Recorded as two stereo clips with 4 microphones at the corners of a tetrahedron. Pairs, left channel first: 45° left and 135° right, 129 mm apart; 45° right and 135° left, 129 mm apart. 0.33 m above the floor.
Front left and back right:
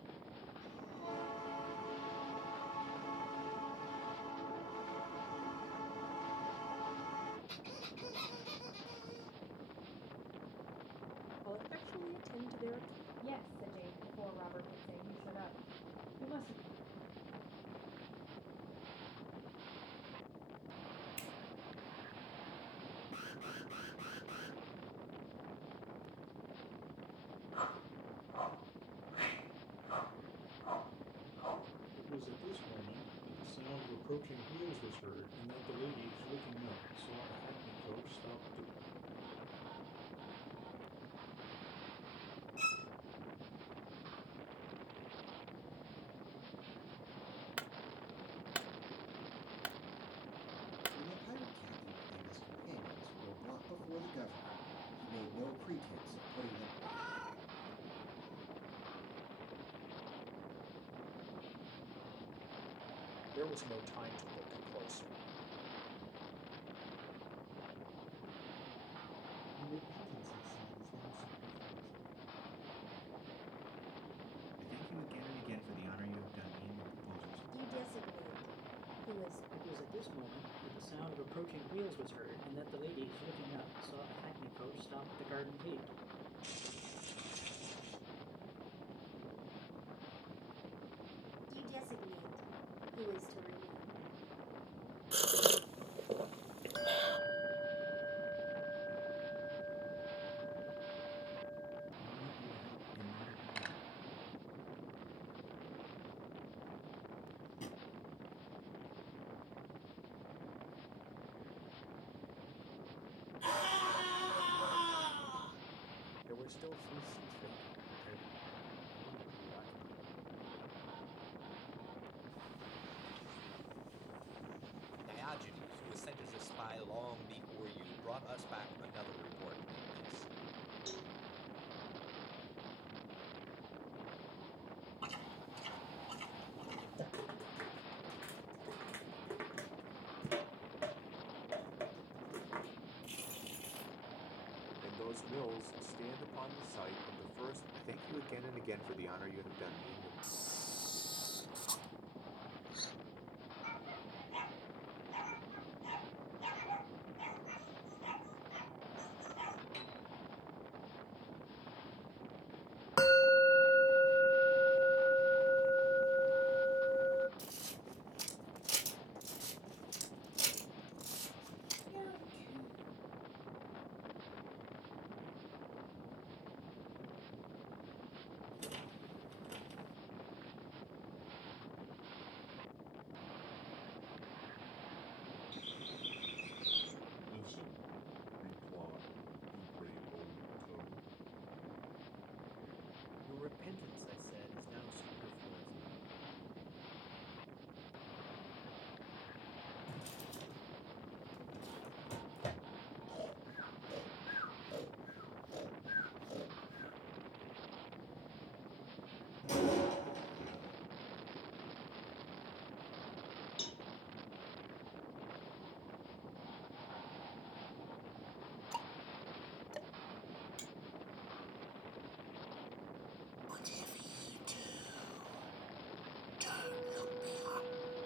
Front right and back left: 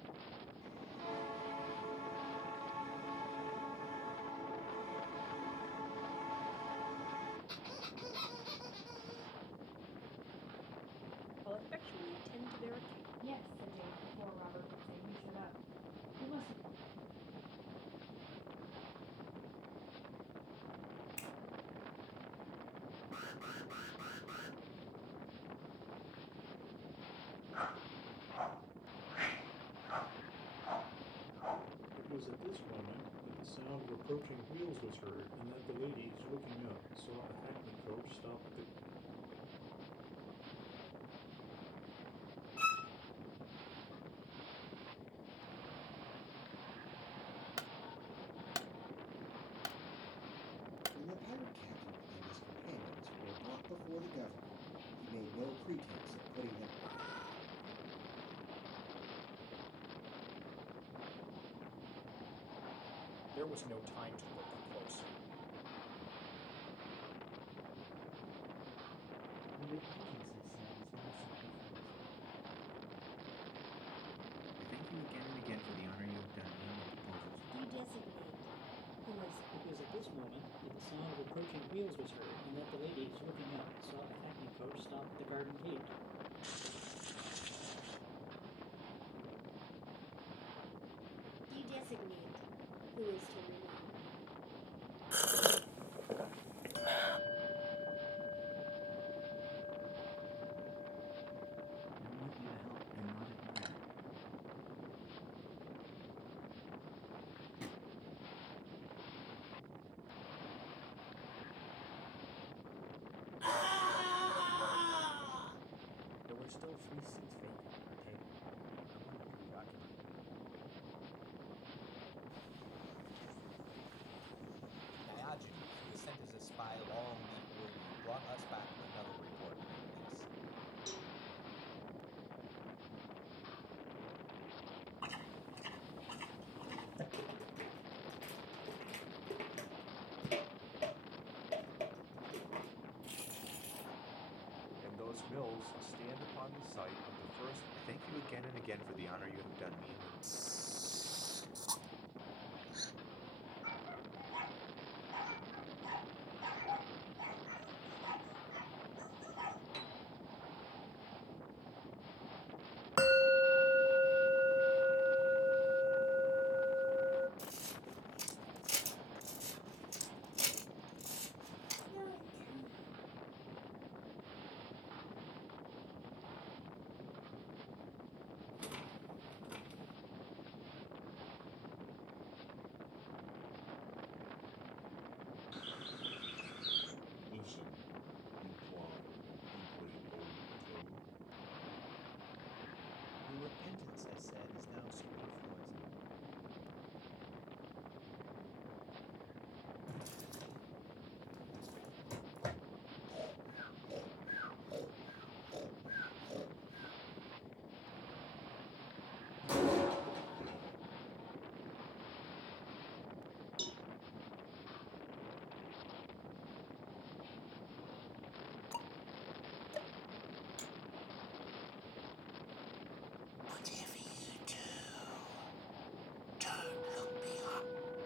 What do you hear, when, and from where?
0.6 s a bell: 100° left, 6 m
7.5 s a squeak: 80° left, 5 m
11.4 s a woman speaking: 25° left, 0.9 m
13.2 s a woman speaking: 100° left, 2 m
21.2 s a finger snap: 110° right, 1.4 m
23.1 s an alarm: 70° left, 8 m
27.5 s a whoosh: 55° left, 2 m
32.0 s a man speaking: 85° left, 5 m
42.6 s a violin: 125° right, 1.4 m
47.6 s a clunk: 155° left, 0.8 m
51.0 s a man speaking: 105° left, 4.5 m
56.8 s a cat meowing: 60° right, 0.6 m
63.4 s a man speaking: 170° right, 1.5 m
69.6 s a man speaking: 65° left, 8 m
74.6 s a man speaking: 150° right, 4.5 m
77.5 s a woman speaking: 105° left, 1.7 m
79.5 s a man speaking: 175° left, 3.5 m
86.4 s crumpling: 140° right, 3.5 m
91.5 s a woman speaking: 160° left, 3.5 m
95.1 s a gasp: 155° right, 0.6 m
96.8 s a bell: 15° right, 0.6 m
102.0 s a man speaking: 40° left, 1.8 m
103.5 s cutlery clinking: 125° left, 0.7 m
107.4 s a drawer: 50° left, 2 m
113.4 s a scream: 65° left, 7.5 m
116.3 s a man speaking: 85° left, 1.5 m
122.3 s a bird: 70° left, 8.5 m
125.1 s a man speaking: 50° right, 1.1 m
130.9 s a cowbell: 170° right, 1.3 m
135.0 s chewing: 155° right, 2 m
137.1 s a rattle: 150° left, 2.5 m
143.0 s keys jangling: 85° left, 6.5 m
144.8 s a man speaking: 75° left, 1.2 m
147.8 s a man speaking: 125° right, 1.2 m
150.2 s a camera shutter: 85° left, 0.9 m
153.6 s a dog barking: 75° left, 1.7 m
159.7 s a piano: 75° left, 6.5 m
163.0 s a bell: 90° left, 0.5 m
167.4 s a camera shutter: 100° left, 5 m
171.9 s a child speaking: 75° left, 6 m
178.5 s a rattle: 145° right, 1.5 m
185.5 s a bird: 45° left, 1.9 m
187.3 s a man speaking: 115° left, 4.5 m
193.3 s a man speaking: 165° left, 1.1 m
199.9 s a drawer: 75° left, 3.5 m
203.1 s snoring: 100° left, 5.5 m
209.4 s a door slam: 60° left, 7 m
213.6 s a cowbell: 85° left, 0.6 m
218.7 s ticking: 65° right, 1.0 m
220.6 s a finger snap: 75° left, 8.5 m
223.5 s whispering: 130° right, 1.7 m
226.6 s a flute: 160° right, 3 m